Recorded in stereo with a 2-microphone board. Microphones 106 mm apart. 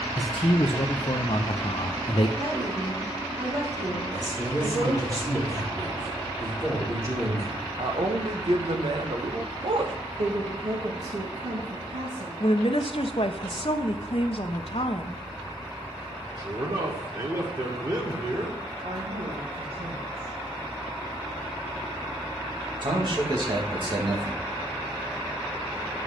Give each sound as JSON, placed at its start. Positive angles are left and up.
{"t": 0.2, "sound": "a man speaking", "side_deg": 65, "distance_m": 0.6}
{"t": 2.4, "sound": "a woman speaking", "side_deg": -55, "distance_m": 4.5}
{"t": 4.1, "sound": "a man speaking", "side_deg": -40, "distance_m": 4.0}
{"t": 7.8, "sound": "a man speaking", "side_deg": -55, "distance_m": 1.2}
{"t": 10.2, "sound": "a woman speaking", "side_deg": -80, "distance_m": 2.5}
{"t": 12.4, "sound": "a woman speaking", "side_deg": 60, "distance_m": 0.8}
{"t": 16.4, "sound": "a man speaking", "side_deg": -35, "distance_m": 2.0}
{"t": 18.8, "sound": "a woman speaking", "side_deg": -75, "distance_m": 1.6}
{"t": 22.8, "sound": "a man speaking", "side_deg": -50, "distance_m": 2.0}